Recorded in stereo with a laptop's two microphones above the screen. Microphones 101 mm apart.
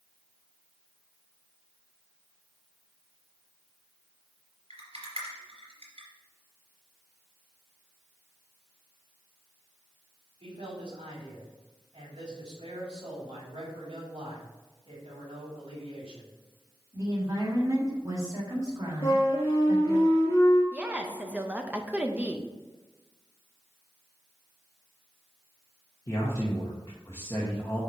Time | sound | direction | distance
4.7 | a rattle | 75° right (ahead or behind) | 3.5 m
10.4 | a man speaking | 80° right | 3.5 m
16.9 | a woman speaking | 35° right (ahead or behind) | 1.9 m
19.0 | a flute | 25° left (ahead or behind) | 3 m
20.7 | a woman speaking | 15° right (ahead or behind) | 0.6 m
26.1 | a man speaking | 30° left (ahead or behind) | 1.0 m